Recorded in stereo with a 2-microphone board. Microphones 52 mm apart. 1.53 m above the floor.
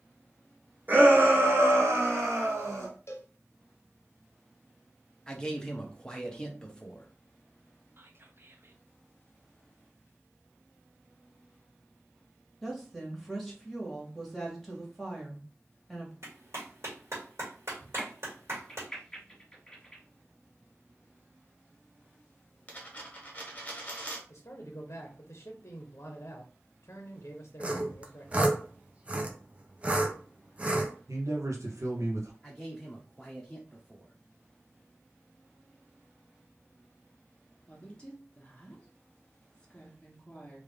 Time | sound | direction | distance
0.9 | a shout | 35° right (ahead or behind) | 1.2 m
3.1 | a cowbell | 60° left (ahead or behind) | 0.7 m
5.3 | a man speaking | 15° left (ahead or behind) | 0.9 m
8.0 | whispering | 50° right (ahead or behind) | 0.6 m
12.6 | a woman speaking | 5° left (ahead or behind) | 1.5 m
16.2 | a clap | 60° right (ahead or behind) | 1.9 m
18.0 | a crack | 10° left (ahead or behind) | 1.4 m
22.7 | a dropped coin | 25° left (ahead or behind) | 1.3 m
24.3 | a man speaking | 60° left (ahead or behind) | 0.6 m
27.6 | sawing | 25° right (ahead or behind) | 0.6 m
31.1 | a man speaking | 75° right (ahead or behind) | 0.8 m
32.4 | a man speaking | centre (ahead or behind) | 0.6 m
37.7 | a woman speaking | 20° left (ahead or behind) | 1.1 m